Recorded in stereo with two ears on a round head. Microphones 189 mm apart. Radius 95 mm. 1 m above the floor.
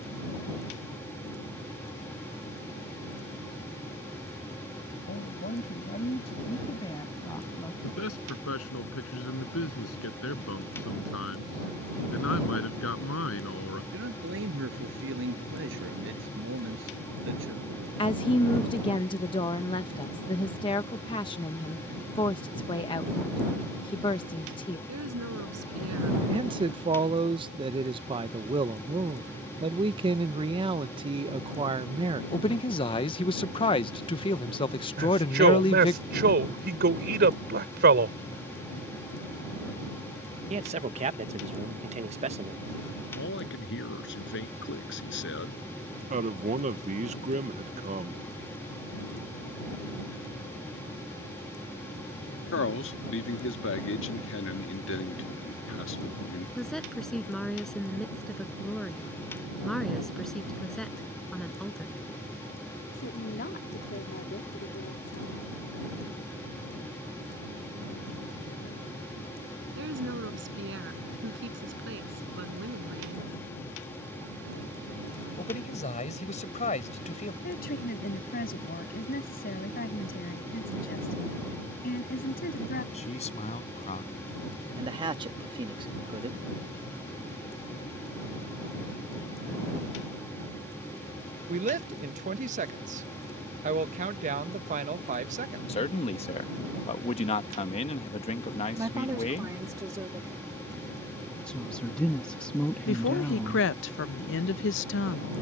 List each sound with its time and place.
5.1 s a woman speaking: 50° left (ahead or behind); by 7.7 s 15° left (ahead or behind)
7.8 s a man speaking: 80° left
13.9 s a man speaking: 70° right (ahead or behind)
18.0 s a woman speaking: 25° left (ahead or behind)
24.9 s a woman speaking: 85° right
26.3 s a man speaking: 25° right (ahead or behind)
32.3 s a man speaking: 25° left (ahead or behind)
35.0 s a man speaking: 50° right (ahead or behind)
40.5 s a man speaking: 35° right (ahead or behind)
43.1 s a man speaking: 60° left (ahead or behind)
46.1 s a man speaking: 35° right (ahead or behind)
52.5 s a man speaking: 65° left (ahead or behind)
56.6 s a woman speaking: 5° left (ahead or behind)
62.9 s a woman speaking: 55° left (ahead or behind)
69.8 s a woman speaking: 60° right (ahead or behind)
75.4 s a man speaking: 35° left (ahead or behind)
77.4 s a woman speaking: 45° left (ahead or behind)
82.9 s a man speaking: 35° left (ahead or behind)
84.8 s a man speaking: 25° right (ahead or behind)
91.5 s a woman speaking: 40° right (ahead or behind)
95.7 s a man speaking: 30° left (ahead or behind)
98.8 s a woman speaking: 15° right (ahead or behind)
101.5 s a woman speaking: 5° left (ahead or behind)
102.9 s a woman speaking: 65° left (ahead or behind)